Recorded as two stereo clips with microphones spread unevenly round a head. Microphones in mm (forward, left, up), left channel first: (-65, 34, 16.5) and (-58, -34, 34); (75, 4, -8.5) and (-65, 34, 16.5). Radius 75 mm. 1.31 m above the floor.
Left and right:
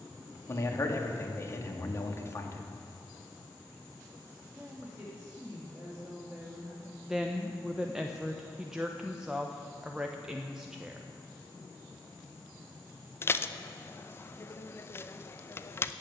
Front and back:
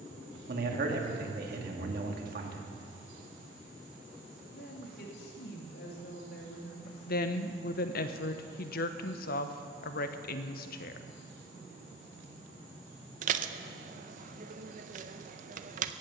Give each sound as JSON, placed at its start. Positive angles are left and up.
{"t": 0.5, "sound": "a man speaking", "azimuth_deg": 150, "distance_m": 2.0}
{"t": 4.5, "sound": "a woman speaking", "azimuth_deg": -5, "distance_m": 2.5}
{"t": 7.1, "sound": "a woman speaking", "azimuth_deg": 5, "distance_m": 0.9}
{"t": 13.2, "sound": "dishes clattering", "azimuth_deg": 160, "distance_m": 0.6}